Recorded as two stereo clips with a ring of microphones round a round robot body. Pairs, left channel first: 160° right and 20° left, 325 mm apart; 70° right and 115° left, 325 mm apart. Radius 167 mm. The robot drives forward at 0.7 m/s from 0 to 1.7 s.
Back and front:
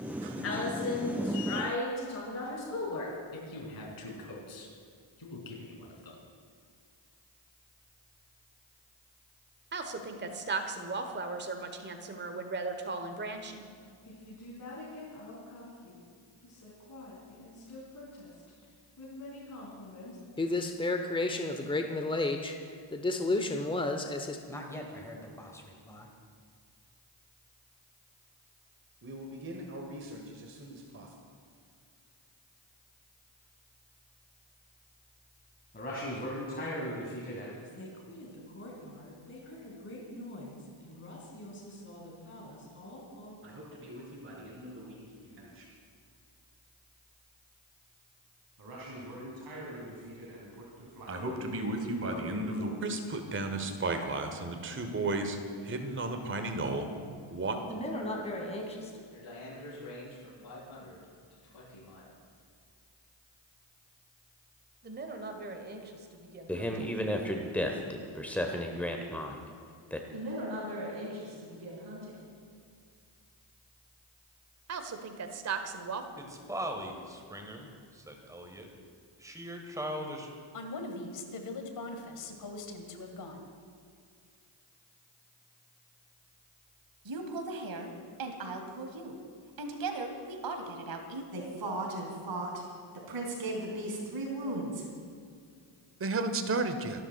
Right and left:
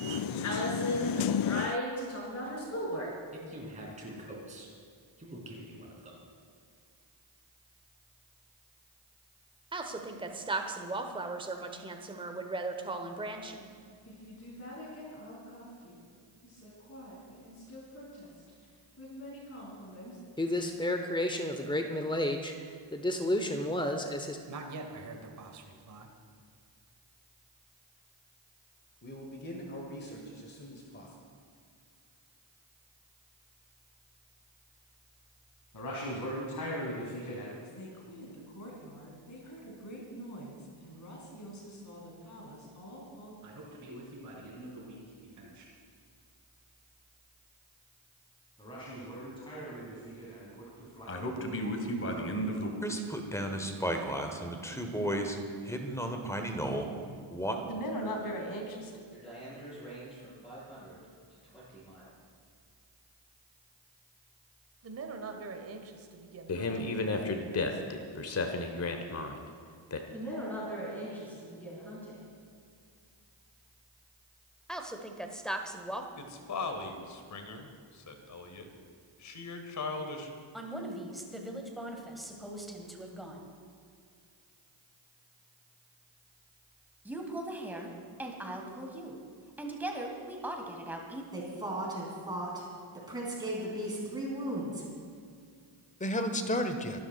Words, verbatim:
Allison tried to talk about her schoolwork. If you have two coats, you will give me one of them. I also think that stocks and wallflowers are much handsomer when rather tall and branchy. If you do that again, I'll cuff you, he said quietly and still protested, with many compliments. To this fair creation of the great Middle Age, the dissolution was, as his... Not yet, I heard their boss reply. We will begin our researches as soon as possible. The Russians were entirely defeated and... As they quitted the courtyard, they heard a great noise, and Graciosa saw the palace all over. I hope to be with you by the end of the week, he finished. The Russians were entirely defeated and put to flight. I hope to be with you by the end of the week. Chris put down his spyglass, and the two boys, hidden on a piney knoll, what? The men are not very anxious. Their diameters range from five hundred to twenty miles. The men are not very anxious to begin. To him, even after death, did Persephone grant mind that the men are not very anxious to begin hunting. I also think that stocks and walk. It's folly, Springer, said Elliot. Sheer childish. On one of these, the village Boniface supposed him to have gone. You pull the hair, and I'll pull you. And together, we ought to get it out. They fought and fought. The prince gave the beast three wounds. They haven't started yet.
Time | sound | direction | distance
0.4 | a woman speaking | 105° right | 5.5 m
3.3 | a man speaking | straight behind | 4 m
9.7 | a woman speaking | 50° left | 1.4 m
14.1 | a woman speaking | 120° right | 4.5 m
20.4 | a man speaking | 115° right | 0.9 m
24.5 | a man speaking | 125° left | 1.8 m
29.0 | a man speaking | 20° right | 1.8 m
35.7 | a man speaking | 95° right | 3 m
37.6 | a woman speaking | 105° right | 4.5 m
43.4 | a man speaking | 80° left | 4.5 m
48.6 | a man speaking | 5° left | 4 m
51.1 | a man speaking | 20° right | 2.5 m
52.8 | a man speaking | 10° left | 1.5 m
57.7 | a woman speaking | 85° right | 3 m
59.1 | a man speaking | 160° right | 7.5 m
64.8 | a woman speaking | 75° left | 1.6 m
66.5 | a man speaking | 75° right | 1.2 m
70.1 | a woman speaking | 15° left | 4.5 m
74.7 | a woman speaking | 20° left | 1.3 m
76.2 | a man speaking | 55° right | 1.9 m
80.5 | a woman speaking | 160° right | 2 m
87.0 | a woman speaking | 30° left | 2 m
91.3 | a woman speaking | 35° left | 4 m
96.0 | a man speaking | 5° right | 1.1 m